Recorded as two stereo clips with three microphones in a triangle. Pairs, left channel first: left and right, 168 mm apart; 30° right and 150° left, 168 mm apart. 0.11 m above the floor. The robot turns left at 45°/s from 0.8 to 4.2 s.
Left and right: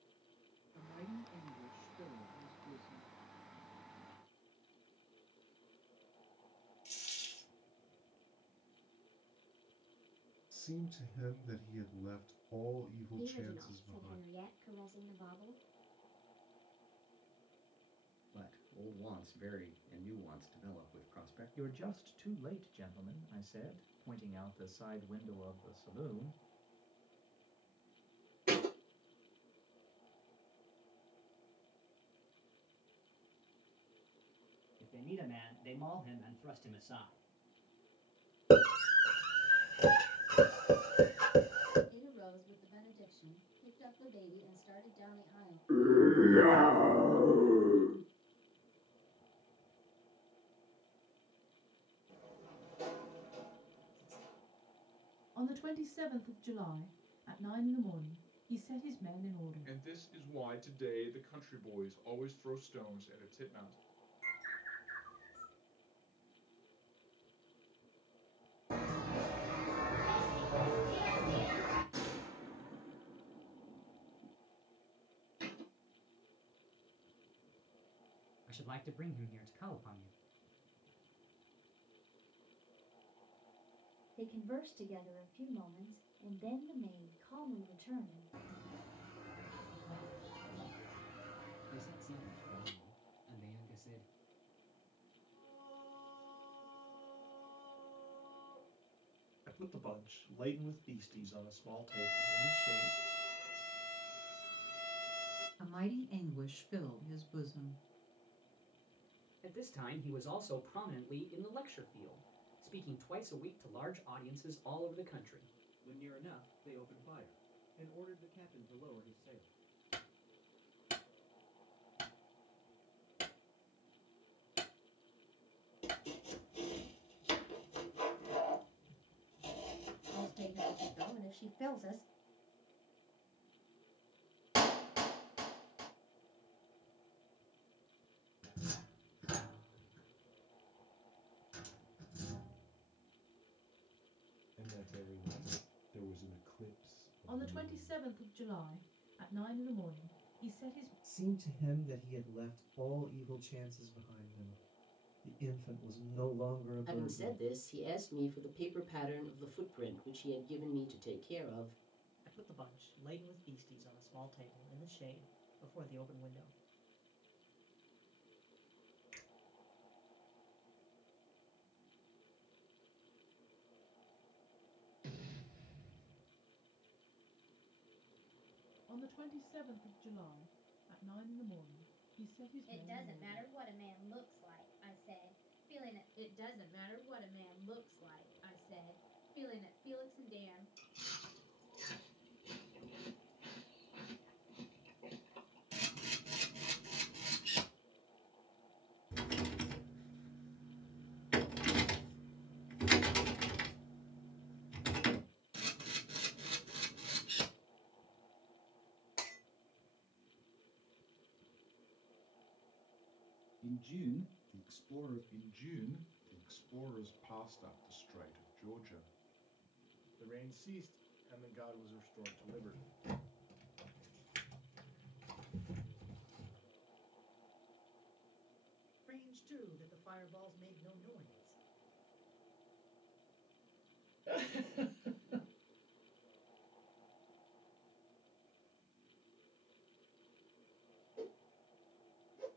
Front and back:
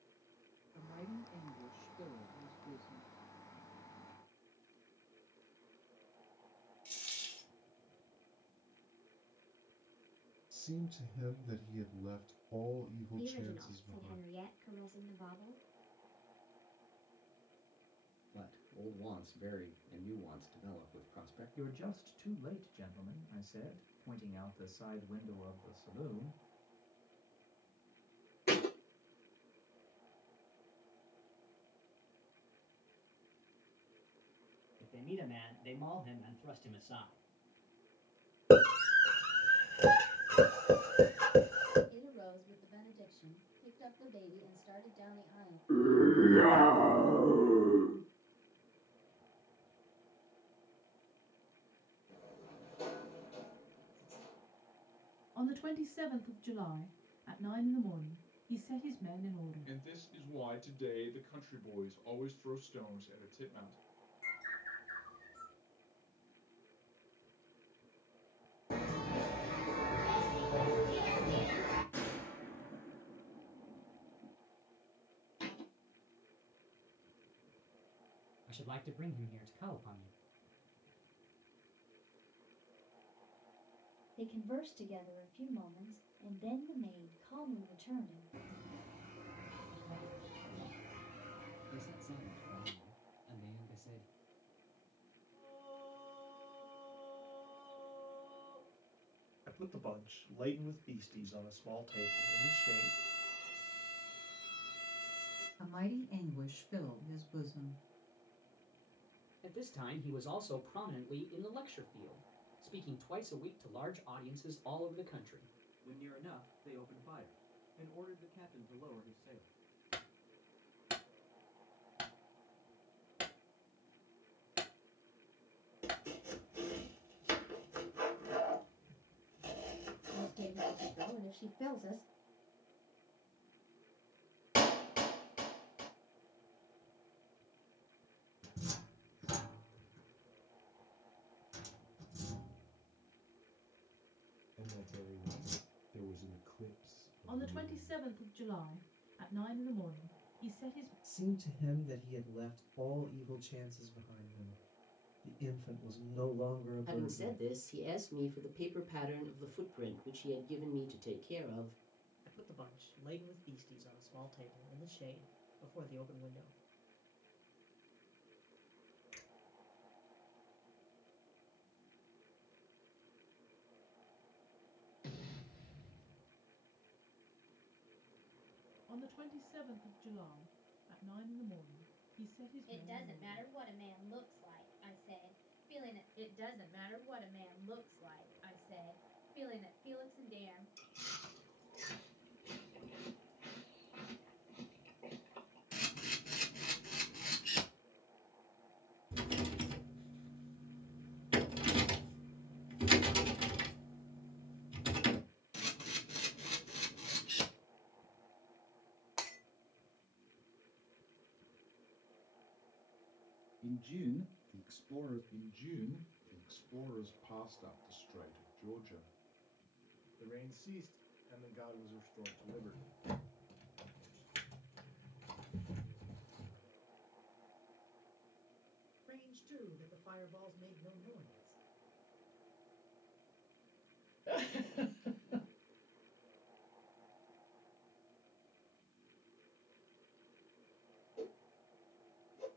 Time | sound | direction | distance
0.7 | a woman speaking | 65° left | 2 m
6.8 | a dropped coin | 50° left | 1.2 m
10.5 | a man speaking | 165° left | 1.3 m
13.2 | a woman speaking | 130° right | 1.5 m
18.3 | a man speaking | 10° right | 1.3 m
21.6 | a man speaking | 5° right | 1.2 m
28.5 | a thud | 55° right | 1.3 m
34.8 | a man speaking | 15° right | 2.5 m
38.5 | a scream | 35° left | 1.7 m
41.9 | a woman speaking | 30° left | 1.6 m
45.7 | a scream | 35° right | 1.8 m
52.1 | a sliding door | 70° right | 1.3 m
55.4 | a woman speaking | 145° right | 1.3 m
59.6 | a man speaking | straight ahead | 1.5 m
64.2 | a bird | 25° left | 1.0 m
68.7 | a bell | 60° right | 1.6 m
71.9 | a gunshot | 80° right | 0.9 m
75.4 | a thud | 80° right | 1.5 m
78.5 | a man speaking | 170° left | 1.4 m
84.2 | a woman speaking | 15° right | 2 m
88.3 | a bell | 150° left | 0.9 m
91.7 | a man speaking | straight ahead | 2.5 m
95.3 | singing | 20° left | 1.2 m
99.5 | a man speaking | 35° left | 1.2 m
101.9 | a violin | 15° left | 1.8 m
105.6 | a woman speaking | 5° right | 1.1 m
109.4 | a man speaking | 20° left | 1.5 m
115.8 | a man speaking | 85° left | 1.2 m
119.9 | a clunk | 70° left | 1.3 m
125.8 | chopping | 85° left | 0.8 m
130.1 | a woman speaking | straight ahead | 1.5 m
134.6 | a clap | 30° right | 2 m
138.4 | a cupboard door | 165° right | 1.9 m
144.6 | a man speaking | 150° right | 1.2 m
147.3 | a woman speaking | 150° right | 1.8 m
151.0 | a man speaking | 75° right | 2 m
156.9 | a woman speaking | straight behind | 1.1 m
162.2 | a man speaking | 40° right | 1.2 m
169.1 | a finger snap | 75° right | 2.0 m
175.0 | an explosion | 60° right | 0.7 m
178.9 | a woman speaking | 105° left | 1.3 m
182.7 | a woman speaking | 15° right | 2.5 m
186.2 | a woman speaking | 100° left | 1.1 m
190.8 | chewing | 45° left | 1.3 m
195.7 | a camera shutter | 45° right | 0.9 m
199.1 | a rattle | 170° left | 0.9 m
205.5 | a camera shutter | 50° right | 0.8 m
209.2 | breaking glass | 65° left | 1.0 m
213.6 | a man speaking | 95° left | 1.7 m
215.3 | a man speaking | 5° left | 1.4 m
220.2 | a man speaking | straight ahead | 1.4 m
222.2 | a drawer | 70° right | 1.4 m
229.1 | a man speaking | 175° right | 1.2 m
234.3 | a giggle | 65° right | 1.7 m
241.2 | a whoosh | 15° right | 2 m